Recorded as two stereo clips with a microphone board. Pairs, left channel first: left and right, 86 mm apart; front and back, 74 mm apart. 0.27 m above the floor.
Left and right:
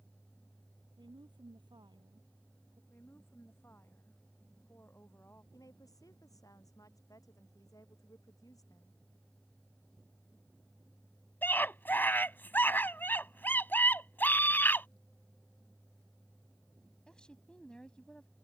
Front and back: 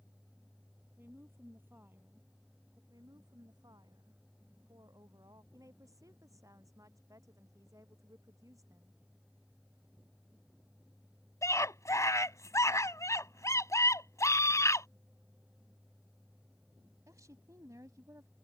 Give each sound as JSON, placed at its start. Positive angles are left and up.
{"t": 1.0, "sound": "a woman speaking", "azimuth_deg": -120}
{"t": 2.9, "sound": "a woman speaking", "azimuth_deg": 155}
{"t": 5.5, "sound": "a woman speaking", "azimuth_deg": 135}
{"t": 11.4, "sound": "a scream", "azimuth_deg": 30}
{"t": 17.1, "sound": "a woman speaking", "azimuth_deg": 165}